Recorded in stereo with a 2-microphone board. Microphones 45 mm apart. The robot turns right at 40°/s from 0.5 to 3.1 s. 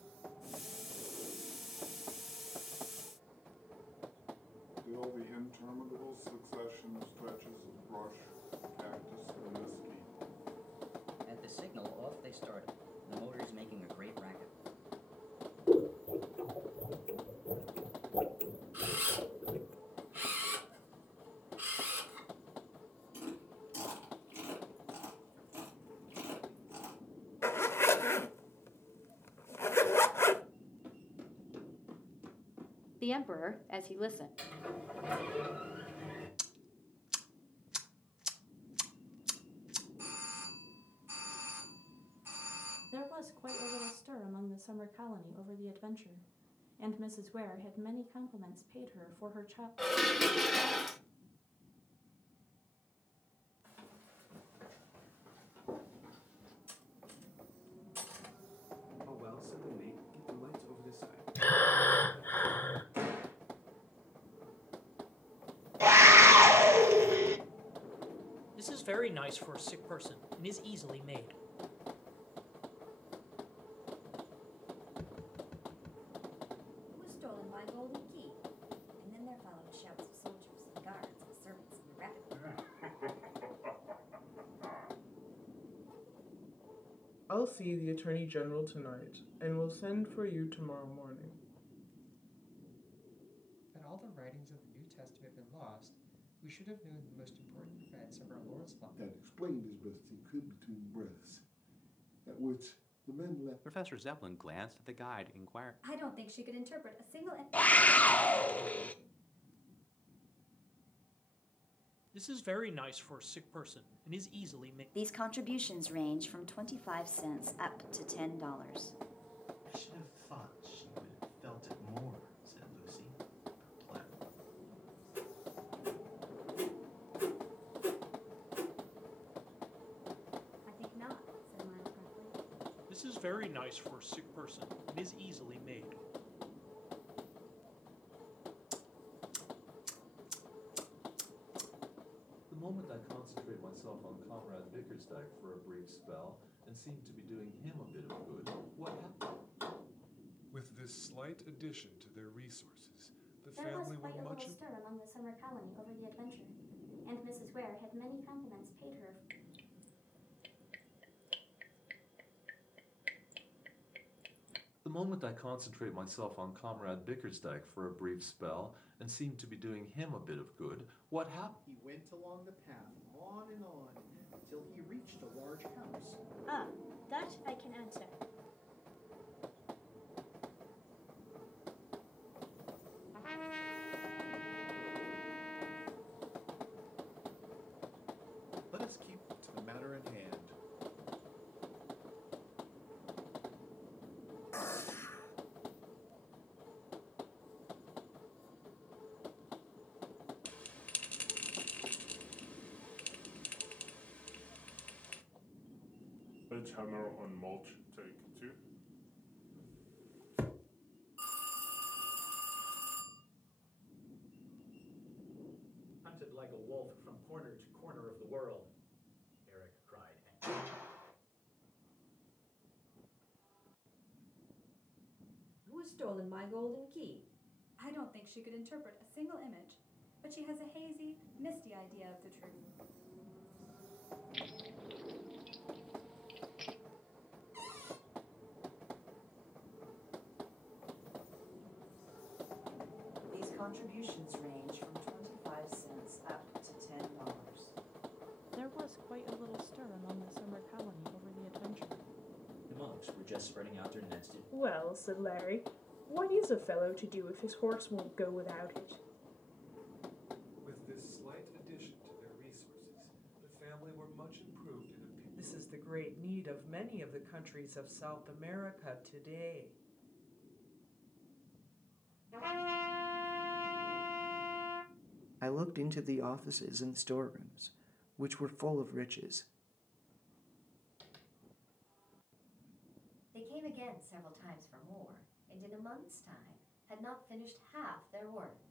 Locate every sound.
4.8 s a man speaking: 70° right (ahead or behind), 6 m
11.3 s a man speaking: 45° right (ahead or behind), 1.5 m
15.7 s scissors: 15° right (ahead or behind), 1.1 m
18.7 s a camera shutter: 55° right (ahead or behind), 3 m
23.1 s chewing: 85° right, 4.5 m
27.4 s a zipper: 80° left, 0.5 m
30.8 s footsteps: 40° right (ahead or behind), 2 m; by 32.8 s 50° right (ahead or behind), 2.5 m
33.0 s a woman speaking: 30° left (ahead or behind), 0.6 m
34.4 s a sliding door: 30° right (ahead or behind), 1.7 m
36.4 s ticking: 15° right (ahead or behind), 0.8 m
40.0 s a doorbell: 60° right (ahead or behind), 1.5 m
42.9 s a woman speaking: 80° right, 1.8 m
49.8 s dishes clattering: 5° right (ahead or behind), 0.6 m
53.6 s running footsteps: 65° right (ahead or behind), 4.5 m; by 56.6 s 35° right (ahead or behind), 2 m
56.7 s cutlery clinking: 65° right (ahead or behind), 2.5 m
59.1 s a man speaking: 70° right (ahead or behind), 1.5 m
61.4 s breathing: 55° left (ahead or behind), 0.9 m
62.9 s a door slam: 60° right (ahead or behind), 1.6 m
65.8 s a scream: 85° right, 1.1 m
68.6 s a man speaking: 5° left (ahead or behind), 0.9 m
75.0 s tapping: 20° left (ahead or behind), 1.1 m
76.9 s a woman speaking: 55° right (ahead or behind), 2.5 m
82.3 s laughter: 90° right, 3 m
87.3 s a woman speaking: 45° left (ahead or behind), 0.7 m
93.7 s a man speaking: 5° right (ahead or behind), 2 m
99.0 s a man speaking: 80° right, 2.5 m
103.7 s a man speaking: 5° right (ahead or behind), 0.5 m
105.8 s a woman speaking: 90° right, 2.5 m
107.5 s a scream: 40° left (ahead or behind), 0.6 m
112.1 s a man speaking: 15° right (ahead or behind), 0.5 m
115.0 s a woman speaking: 25° left (ahead or behind), 0.7 m
119.7 s a man speaking: 40° right (ahead or behind), 2.5 m
125.2 s a whoosh: 55° right (ahead or behind), 3 m
130.7 s a woman speaking: 55° right (ahead or behind), 1.5 m
132.9 s a man speaking: 25° right (ahead or behind), 0.7 m
138.7 s ticking: 15° right (ahead or behind), 1.3 m
142.5 s a man speaking: 35° right (ahead or behind), 1.5 m
148.1 s a thud: 75° right (ahead or behind), 6.5 m
150.5 s a man speaking: 10° left (ahead or behind), 1.0 m
153.6 s a woman speaking: 70° right (ahead or behind), 6 m
159.3 s dripping: 40° right (ahead or behind), 0.7 m
164.8 s a man speaking: 30° right (ahead or behind), 1.1 m
171.7 s a man speaking: 70° right (ahead or behind), 2.5 m
176.5 s a woman speaking: 20° left (ahead or behind), 0.6 m
183.1 s a trumpet: 20° left (ahead or behind), 0.6 m
188.7 s a man speaking: 50° right (ahead or behind), 1.1 m
194.5 s a gunshot: 75° left (ahead or behind), 0.6 m
200.4 s a bell: 30° left (ahead or behind), 0.9 m
206.5 s hammering: 65° right (ahead or behind), 1.6 m
211.2 s a phone ringing: 85° right, 4.5 m
216.0 s a man speaking: 65° right (ahead or behind), 6 m
220.4 s a gunshot: 65° right (ahead or behind), 4.5 m
225.7 s a woman speaking: 55° right (ahead or behind), 1.6 m
227.8 s a woman speaking: 65° right (ahead or behind), 3 m
234.3 s keys jangling: 10° right (ahead or behind), 0.8 m
237.5 s a cupboard door: 65° right (ahead or behind), 5.5 m
243.3 s a woman speaking: 90° right, 4.5 m
248.6 s a woman speaking: 25° right (ahead or behind), 0.5 m
252.7 s a man speaking: 80° right, 2.5 m
254.5 s a woman speaking: 85° left, 0.6 m
260.6 s a man speaking: 80° right, 5.5 m
265.4 s a woman speaking: 45° right (ahead or behind), 1.4 m
272.3 s a trumpet: 60° right (ahead or behind), 6 m
275.4 s a man speaking: 80° right, 0.6 m
281.0 s tapping: 45° right (ahead or behind), 2.5 m
283.3 s a woman speaking: 70° right (ahead or behind), 4 m